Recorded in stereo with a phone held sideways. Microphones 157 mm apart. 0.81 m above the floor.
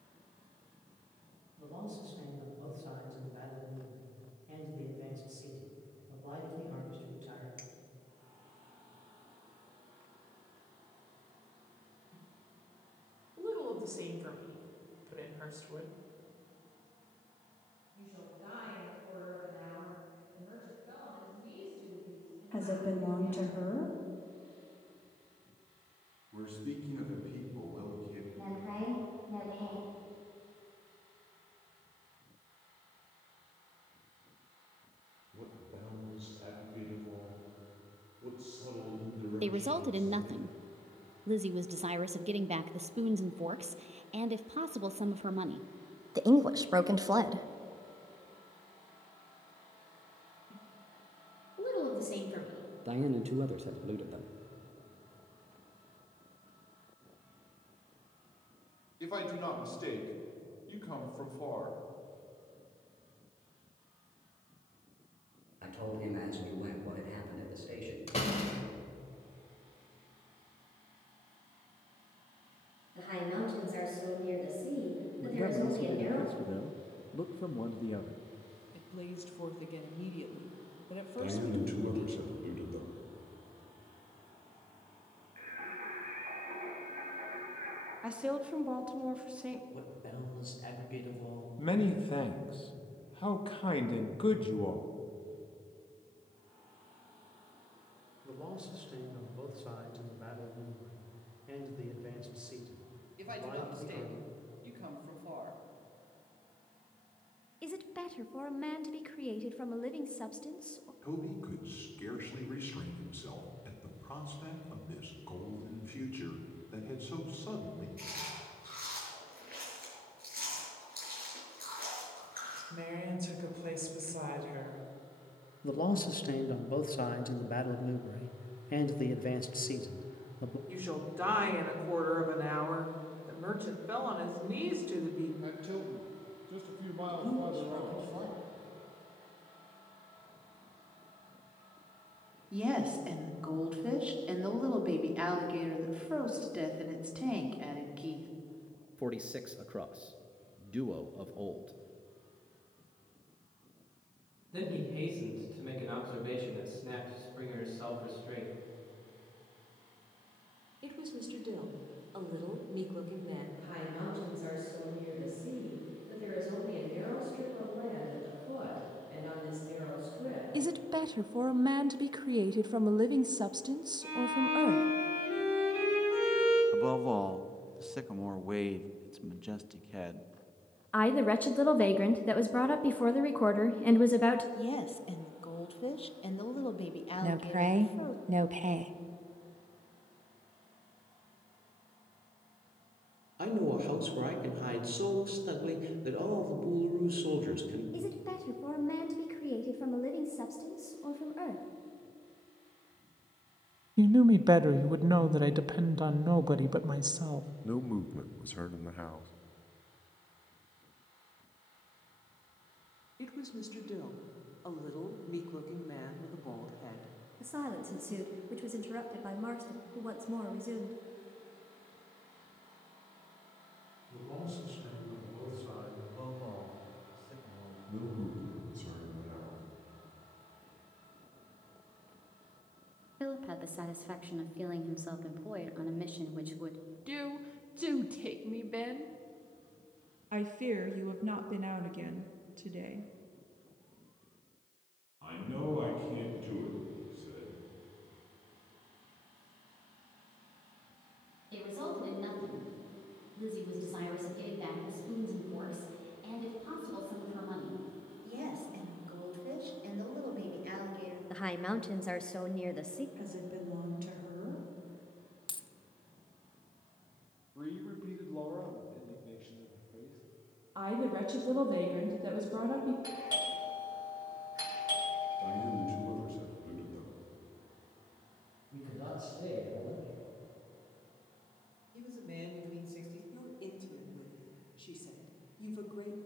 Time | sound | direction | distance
1.6 | a man speaking | 50° right (ahead or behind) | 6.5 m
7.6 | a clink | 70° right (ahead or behind) | 1.4 m
12.1 | a woman speaking | 15° right (ahead or behind) | 3.5 m
17.9 | a woman speaking | 55° right (ahead or behind) | 6 m
22.5 | a woman speaking | 15° left (ahead or behind) | 1.8 m
26.3 | a man speaking | 35° right (ahead or behind) | 5.5 m
28.4 | a woman speaking | 15° right (ahead or behind) | 5.5 m
35.3 | a man speaking | 45° right (ahead or behind) | 2 m
39.4 | a woman speaking | 45° right (ahead or behind) | 0.6 m
46.1 | a woman speaking | 25° right (ahead or behind) | 0.6 m
50.5 | a woman speaking | 75° left (ahead or behind) | 1.6 m
52.9 | a man speaking | 45° right (ahead or behind) | 0.6 m
59.0 | a man speaking | 25° left (ahead or behind) | 2 m
65.6 | a man speaking | 65° right (ahead or behind) | 4.5 m
68.1 | a door slam | 40° left (ahead or behind) | 2.5 m
73.0 | a woman speaking | 75° right (ahead or behind) | 6.5 m
75.2 | a man speaking | 35° left (ahead or behind) | 0.7 m
78.7 | a woman speaking | 40° left (ahead or behind) | 1.3 m
81.2 | a man speaking | 80° right | 2.5 m
85.4 | singing | 55° right (ahead or behind) | 3 m
88.0 | a woman speaking | 10° right (ahead or behind) | 1.4 m
89.7 | a man speaking | 60° left (ahead or behind) | 2.5 m
91.6 | a man speaking | 35° left (ahead or behind) | 1.1 m
98.2 | a man speaking | 5° right (ahead or behind) | 3 m
103.2 | a man speaking | 65° right (ahead or behind) | 2 m
107.6 | a woman speaking | 5° left (ahead or behind) | 0.8 m
111.0 | a man speaking | 15° left (ahead or behind) | 3 m
118.0 | chewing | 70° right (ahead or behind) | 5.5 m
122.7 | a woman speaking | 75° right (ahead or behind) | 2.5 m
125.6 | a man speaking | 65° left (ahead or behind) | 1.0 m
130.7 | a woman speaking | 15° right (ahead or behind) | 2.5 m
135.4 | a man speaking | 35° right (ahead or behind) | 1.3 m
137.1 | a woman speaking | 25° right (ahead or behind) | 6.5 m
142.5 | a woman speaking | 10° right (ahead or behind) | 1.8 m
149.0 | a man speaking | 10° right (ahead or behind) | 0.6 m
154.5 | a man speaking | 30° right (ahead or behind) | 6.5 m
160.8 | a woman speaking | 30° right (ahead or behind) | 2 m
163.6 | a woman speaking | 60° right (ahead or behind) | 7 m
170.5 | a woman speaking | 30° right (ahead or behind) | 0.5 m
174.0 | a violin | 15° right (ahead or behind) | 5 m
176.7 | a man speaking | 5° right (ahead or behind) | 0.5 m
180.9 | a woman speaking | 10° left (ahead or behind) | 0.7 m
184.6 | a woman speaking | 40° left (ahead or behind) | 0.9 m
187.2 | a woman speaking | 50° right (ahead or behind) | 0.6 m
193.4 | a woman speaking | 70° right (ahead or behind) | 1.9 m
197.9 | a woman speaking | 20° left (ahead or behind) | 1.0 m
204.0 | a woman speaking | 25° right (ahead or behind) | 0.6 m
207.6 | a man speaking | 10° left (ahead or behind) | 0.6 m
213.2 | a woman speaking | 20° left (ahead or behind) | 1.6 m
217.4 | a woman speaking | 15° right (ahead or behind) | 1.3 m
224.1 | a man speaking | 15° right (ahead or behind) | 7 m
226.1 | a man speaking | 5° left (ahead or behind) | 4 m
227.9 | a man speaking | 50° right (ahead or behind) | 4 m
233.2 | a woman speaking | 10° right (ahead or behind) | 1.3 m
237.1 | a woman speaking | 10° right (ahead or behind) | 0.7 m
240.3 | a woman speaking | 55° right (ahead or behind) | 0.8 m
245.2 | a man speaking | 40° right (ahead or behind) | 7 m
251.5 | a woman speaking | 30° right (ahead or behind) | 7 m
258.2 | a woman speaking | 85° right | 3 m
261.3 | a woman speaking | 5° left (ahead or behind) | 0.7 m
263.2 | a woman speaking | 65° right (ahead or behind) | 2.5 m
265.5 | a dropped coin | 35° left (ahead or behind) | 0.7 m
267.6 | a man speaking | 5° left (ahead or behind) | 1.7 m
270.8 | a woman speaking | 30° right (ahead or behind) | 1.6 m
273.0 | a doorbell | 25° right (ahead or behind) | 6 m
275.4 | a man speaking | 70° right (ahead or behind) | 5 m
278.7 | a man speaking | 60° right (ahead or behind) | 7 m
281.9 | a man speaking | 75° right (ahead or behind) | 3.5 m
283.3 | a woman speaking | 30° left (ahead or behind) | 2.5 m